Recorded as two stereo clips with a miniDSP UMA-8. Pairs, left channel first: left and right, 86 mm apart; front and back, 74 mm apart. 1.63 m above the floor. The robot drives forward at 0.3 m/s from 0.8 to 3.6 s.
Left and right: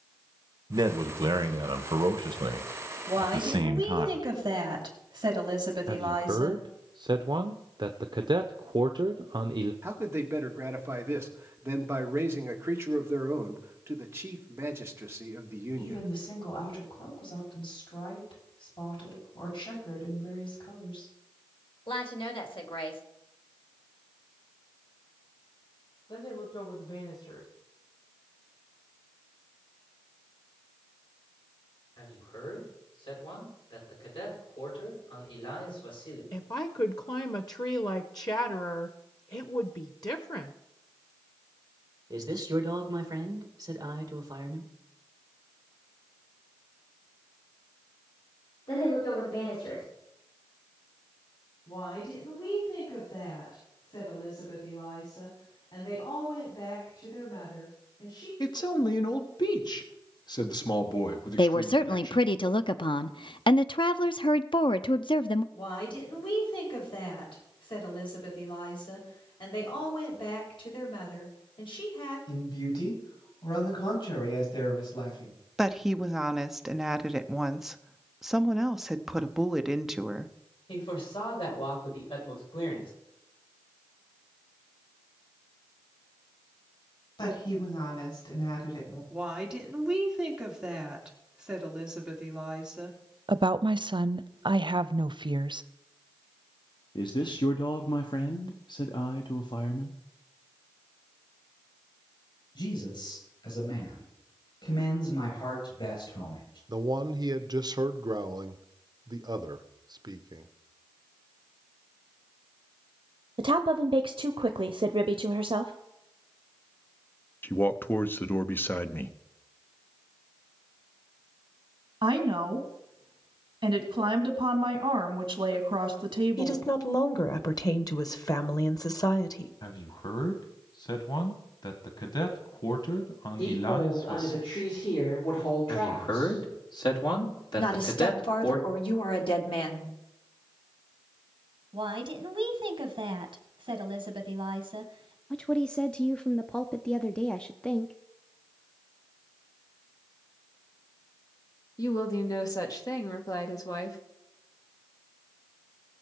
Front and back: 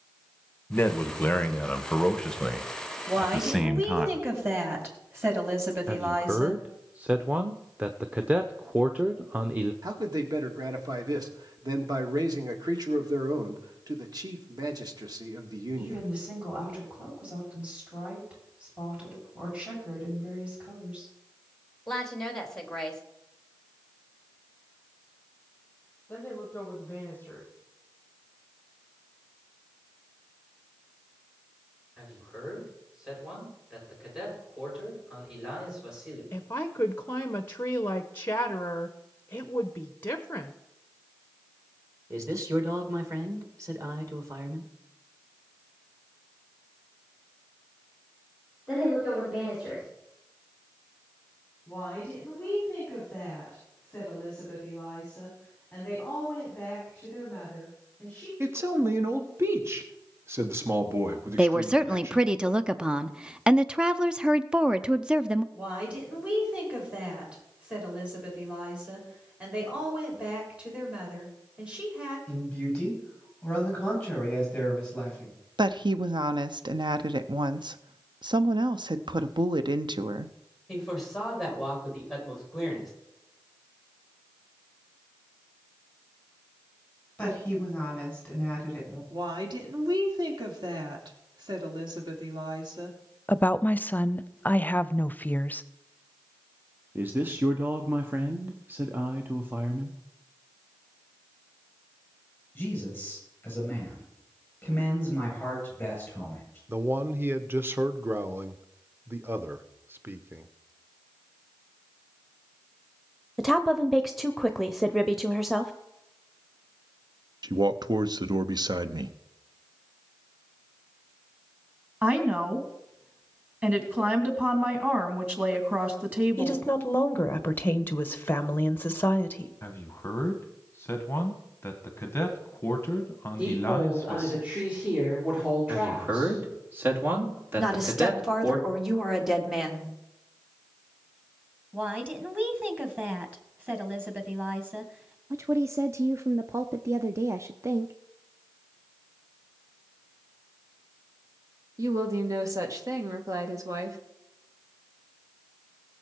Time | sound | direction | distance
0.7 | a man speaking | 60° right | 1.3 m
3.1 | a woman speaking | 120° right | 3.5 m
5.9 | a man speaking | 110° right | 0.7 m
9.8 | a man speaking | 150° right | 1.9 m
15.8 | a woman speaking | 105° left | 9 m
21.9 | a woman speaking | 80° left | 2.5 m
26.1 | a woman speaking | 60° left | 7.5 m
32.0 | a man speaking | 100° left | 9 m
36.3 | a woman speaking | 55° left | 0.9 m
42.1 | a man speaking | 135° right | 2.5 m
48.7 | a woman speaking | 100° left | 7 m
51.7 | a woman speaking | 75° left | 6.5 m
58.4 | a man speaking | 125° left | 1.4 m
61.4 | a woman speaking | 100° left | 0.5 m
65.5 | a woman speaking | 105° left | 7 m
72.3 | a man speaking | 80° left | 8.5 m
75.6 | a woman speaking | 175° right | 0.7 m
80.7 | a man speaking | 90° left | 8.5 m
87.2 | a woman speaking | 75° left | 8 m
89.1 | a woman speaking | 170° right | 3.5 m
93.3 | a woman speaking | 70° right | 0.5 m
97.0 | a man speaking | 115° left | 1.0 m
102.5 | a man speaking | 65° left | 8 m
106.7 | a man speaking | 120° right | 0.9 m
113.4 | a woman speaking | 90° right | 0.7 m
117.4 | a man speaking | 155° left | 0.8 m
122.0 | a woman speaking | 115° right | 2 m
126.4 | a woman speaking | 60° left | 1.0 m
129.6 | a man speaking | 55° left | 1.4 m
133.4 | a woman speaking | 105° left | 5 m
135.7 | a man speaking | 120° left | 3 m
137.6 | a woman speaking | 95° left | 2.5 m
141.7 | a woman speaking | 115° right | 1.9 m
145.3 | a woman speaking | 165° left | 0.6 m
151.8 | a woman speaking | 135° left | 2 m